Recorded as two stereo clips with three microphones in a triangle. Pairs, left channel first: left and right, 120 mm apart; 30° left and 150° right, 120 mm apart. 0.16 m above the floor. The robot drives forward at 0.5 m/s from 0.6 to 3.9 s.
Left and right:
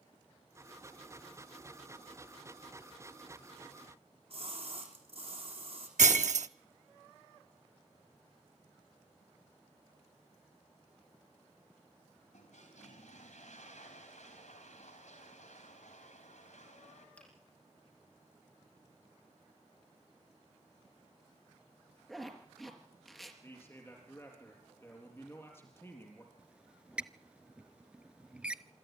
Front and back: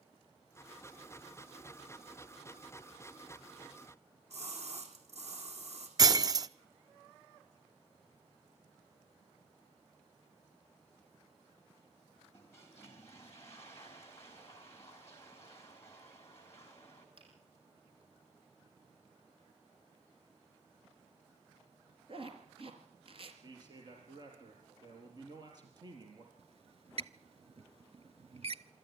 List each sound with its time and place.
4.3 s a splash: 125° right, 4 m
6.0 s breaking glass: 90° right, 0.6 m
12.3 s a toilet flushing: 95° left, 4.5 m
17.2 s a finger snap: 170° left, 7 m
22.1 s a zipper: straight behind, 3.5 m
23.4 s a man speaking: 160° left, 4 m
26.4 s a squeak: 170° right, 0.6 m